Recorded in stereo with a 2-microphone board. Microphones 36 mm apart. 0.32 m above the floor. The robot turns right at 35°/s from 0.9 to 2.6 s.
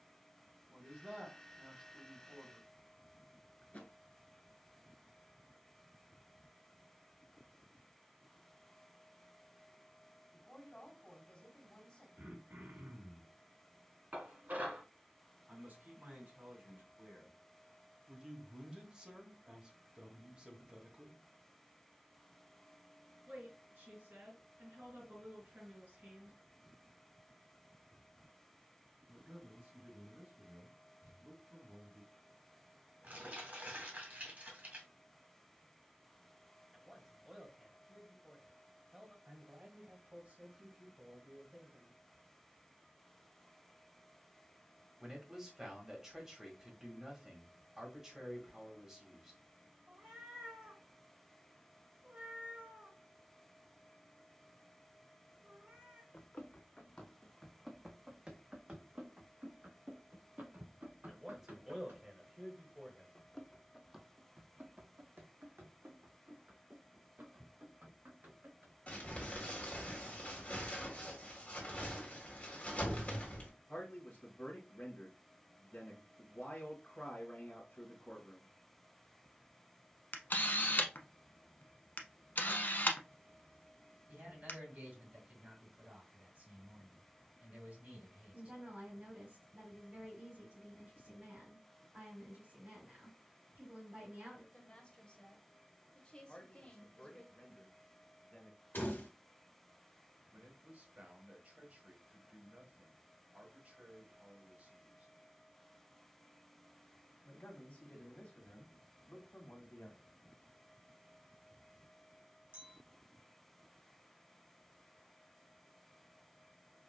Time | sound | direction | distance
0.7 | a man speaking | 160° right | 1.9 m
3.6 | a thud | 40° left (ahead or behind) | 0.8 m
10.3 | a woman speaking | 30° left (ahead or behind) | 2 m
12.2 | throat clearing | 65° right (ahead or behind) | 1.5 m
14.1 | dishes clattering | 60° right (ahead or behind) | 1.9 m
15.5 | a man speaking | 50° right (ahead or behind) | 2.5 m
18.1 | a man speaking | 25° right (ahead or behind) | 1.0 m
23.3 | a woman speaking | 60° right (ahead or behind) | 3 m
29.1 | a man speaking | 55° right (ahead or behind) | 2.5 m
31.0 | crumpling | 50° right (ahead or behind) | 1.8 m
36.7 | a man speaking | centre (ahead or behind) | 1.4 m
39.2 | a man speaking | 45° right (ahead or behind) | 1.5 m
45.0 | a man speaking | 10° right (ahead or behind) | 1.4 m
49.9 | a cat meowing | 45° right (ahead or behind) | 1.7 m
56.1 | running footsteps | 55° left (ahead or behind) | 1.1 m
61.1 | a man speaking | 15° right (ahead or behind) | 1.1 m
63.1 | running footsteps | 20° left (ahead or behind) | 0.8 m
68.9 | crumpling | 40° left (ahead or behind) | 1.6 m
73.7 | a man speaking | 45° left (ahead or behind) | 1.2 m
80.1 | a camera shutter | 60° left (ahead or behind) | 0.6 m
84.1 | a man speaking | 50° right (ahead or behind) | 2 m
88.3 | a woman speaking | 35° right (ahead or behind) | 2.5 m
94.5 | a woman speaking | 30° left (ahead or behind) | 1.1 m
96.3 | a man speaking | 25° left (ahead or behind) | 0.9 m
98.7 | a door slam | 65° left (ahead or behind) | 1.5 m
100.3 | a man speaking | 45° right (ahead or behind) | 1.2 m
107.2 | a man speaking | 50° left (ahead or behind) | 1.8 m
112.5 | a clink | 65° right (ahead or behind) | 2 m